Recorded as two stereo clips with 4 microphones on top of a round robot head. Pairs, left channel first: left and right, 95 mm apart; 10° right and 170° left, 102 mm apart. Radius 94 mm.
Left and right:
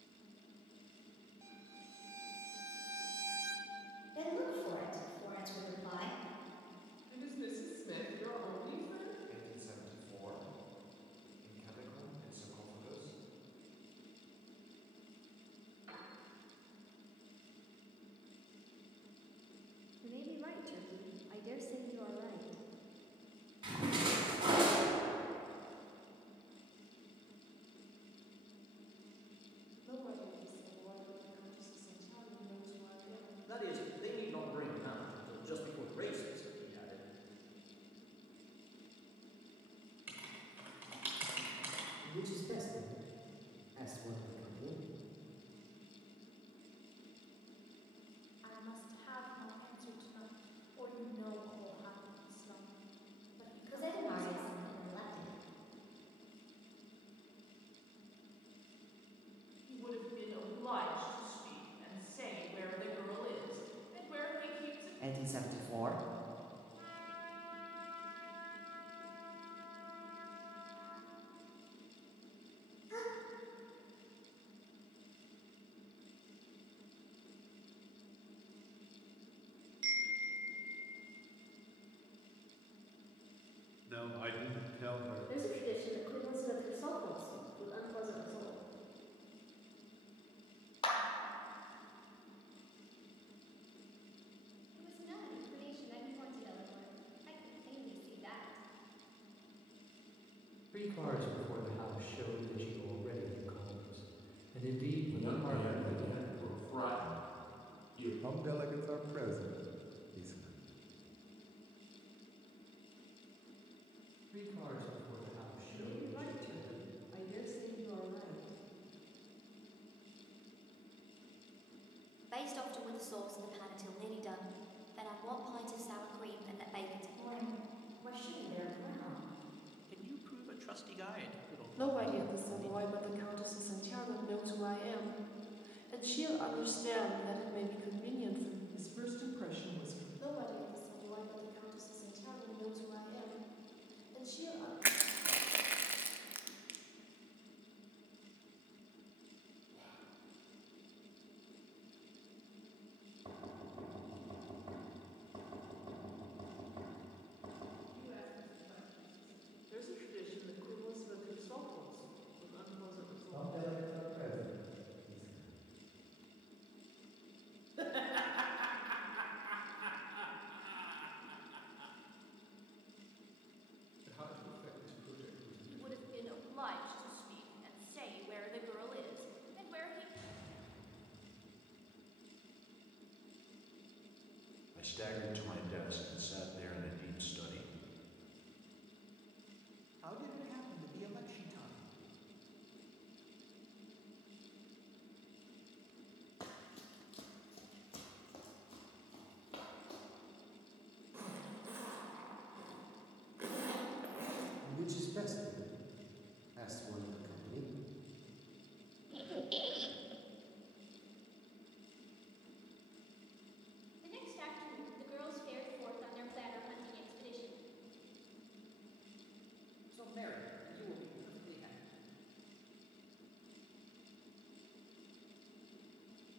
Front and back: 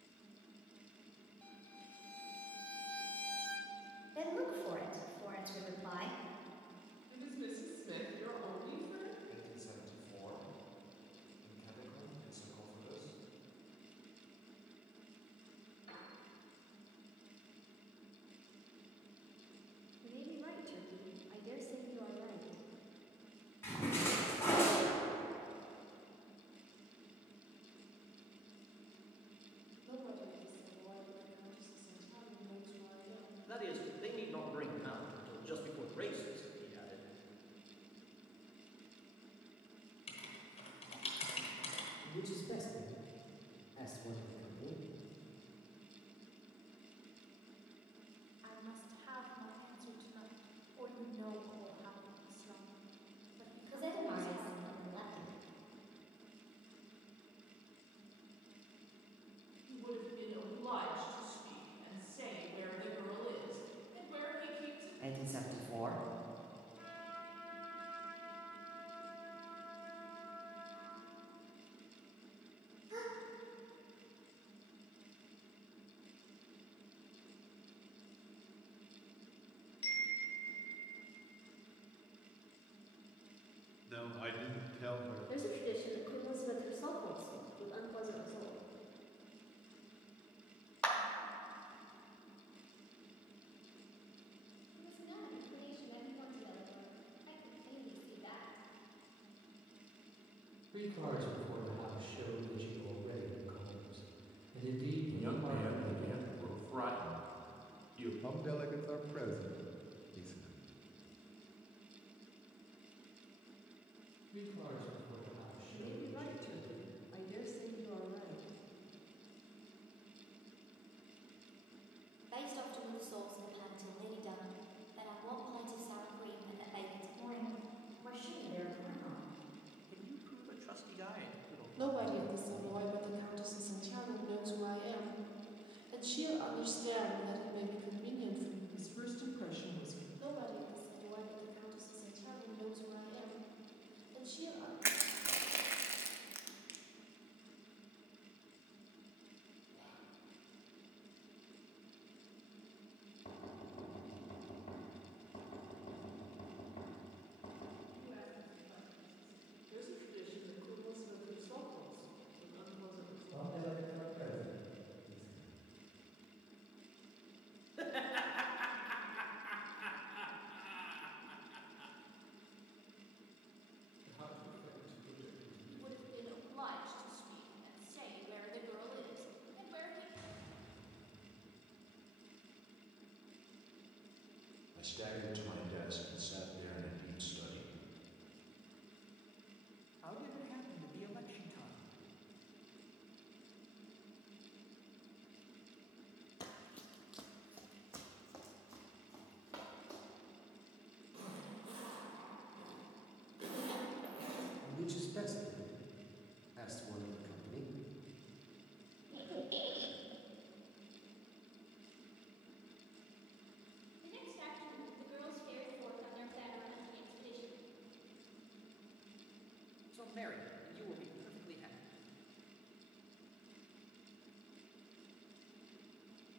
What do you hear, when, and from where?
1.4 s a violin: 70° right, 0.6 m
4.2 s a woman speaking: 95° left, 2.5 m
7.1 s a woman speaking: 130° left, 1.9 m
9.3 s a man speaking: 30° right, 1.7 m
15.9 s a piano: 50° right, 2 m
20.0 s a woman speaking: 135° right, 1.1 m
23.6 s a splash: 75° right, 1.7 m
29.9 s a woman speaking: 140° left, 1.9 m
33.5 s a man speaking: 65° left, 1.5 m
40.1 s writing: 20° right, 1.2 m
42.0 s a man speaking: 50° right, 1.7 m
48.4 s a woman speaking: 125° left, 1.4 m
53.7 s a woman speaking: 140° left, 2 m
59.7 s a woman speaking: 165° left, 2.5 m
65.0 s a man speaking: 130° right, 0.8 m
66.8 s a trumpet: 105° right, 2 m
72.9 s a gasp: 140° left, 1.8 m
79.8 s a chime: 45° right, 0.9 m
83.9 s a man speaking: 95° right, 1.0 m
85.3 s a woman speaking: 35° left, 1.2 m
90.8 s a clap: 70° left, 1.2 m
94.7 s a woman speaking: 5° right, 1.5 m
100.7 s a man speaking: 160° left, 1.9 m
105.1 s a man speaking: 100° left, 1.8 m
108.2 s a man speaking: 75° right, 0.9 m
114.3 s a man speaking: 155° right, 3 m
115.7 s a woman speaking: 40° left, 1.4 m
122.3 s a woman speaking: straight behind, 1.3 m
127.2 s a woman speaking: 130° right, 2.5 m
129.9 s a man speaking: straight behind, 0.8 m
131.8 s a woman speaking: 160° left, 1.2 m
138.7 s a woman speaking: 35° right, 1.0 m
140.2 s a woman speaking: 140° left, 1.7 m
144.8 s crushing: 140° right, 0.6 m
149.7 s whispering: 160° right, 1.8 m
153.2 s knocking: 40° right, 1.6 m
157.9 s a woman speaking: 160° right, 2.5 m
159.7 s a woman speaking: 170° left, 1.8 m
163.3 s a man speaking: 140° right, 2 m
167.8 s laughter: 95° right, 1.0 m
174.1 s a man speaking: 170° right, 2.5 m
175.7 s a woman speaking: 155° right, 1.1 m
180.1 s an explosion: 95° left, 2 m
184.8 s a man speaking: 155° left, 1.5 m
190.0 s a man speaking: 65° right, 1.1 m
196.4 s running footsteps: 30° left, 0.5 m; by 200.0 s 115° left, 2.5 m
201.1 s a zipper: 155° right, 1.1 m
204.6 s a man speaking: 95° right, 1.4 m
209.1 s a squeak: 165° right, 0.6 m
214.0 s a woman speaking: 175° left, 2 m
219.9 s a man speaking: 75° left, 1.4 m